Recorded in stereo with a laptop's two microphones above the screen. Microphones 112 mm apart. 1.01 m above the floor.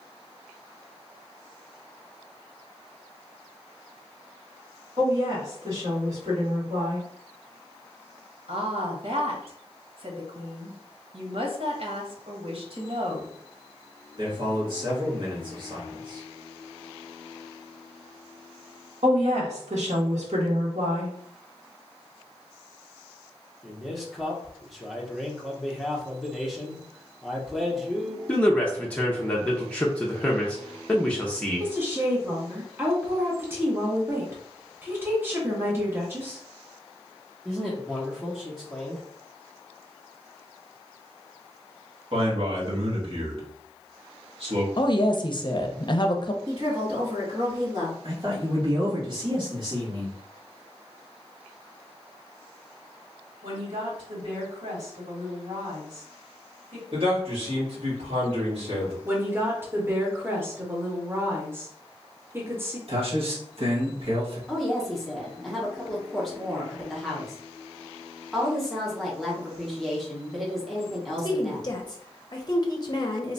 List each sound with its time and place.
5.0 s a woman speaking: 60° right (ahead or behind), 1.8 m
8.5 s a woman speaking: 60° right (ahead or behind), 1.2 m
14.2 s a man speaking: 45° right (ahead or behind), 1.5 m
19.0 s a woman speaking: 85° right, 1.2 m
23.6 s a man speaking: centre (ahead or behind), 0.8 m
28.3 s a man speaking: 10° left (ahead or behind), 0.5 m
31.6 s a woman speaking: 20° right (ahead or behind), 0.9 m
37.5 s a man speaking: 5° right (ahead or behind), 0.7 m
42.1 s a man speaking: 55° right (ahead or behind), 1.2 m
44.8 s a woman speaking: 45° left (ahead or behind), 0.6 m
46.5 s a woman speaking: 50° right (ahead or behind), 2.0 m
48.0 s a man speaking: 55° right (ahead or behind), 1.7 m
53.4 s a woman speaking: 85° right, 2 m
56.9 s a man speaking: 60° right (ahead or behind), 1.8 m
59.0 s a woman speaking: 20° right (ahead or behind), 0.9 m
62.9 s a man speaking: 55° right (ahead or behind), 1.0 m
64.5 s a woman speaking: centre (ahead or behind), 0.9 m
71.2 s a woman speaking: 40° left (ahead or behind), 0.7 m